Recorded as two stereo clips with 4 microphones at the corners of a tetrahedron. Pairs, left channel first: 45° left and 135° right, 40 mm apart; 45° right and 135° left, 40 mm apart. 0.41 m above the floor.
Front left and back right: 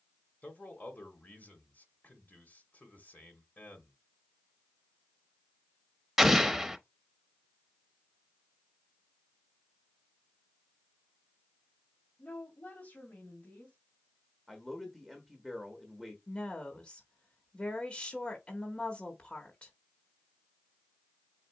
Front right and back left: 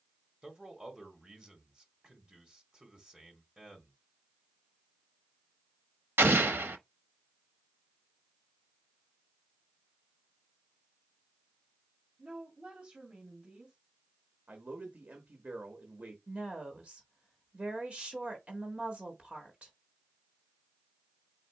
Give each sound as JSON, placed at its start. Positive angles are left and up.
{"t": 0.4, "sound": "a man speaking", "azimuth_deg": 70, "distance_m": 1.6}
{"t": 6.2, "sound": "an explosion", "azimuth_deg": 140, "distance_m": 0.6}
{"t": 12.2, "sound": "a woman speaking", "azimuth_deg": 80, "distance_m": 1.8}
{"t": 14.5, "sound": "a man speaking", "azimuth_deg": 135, "distance_m": 1.0}
{"t": 16.3, "sound": "a woman speaking", "azimuth_deg": 85, "distance_m": 1.3}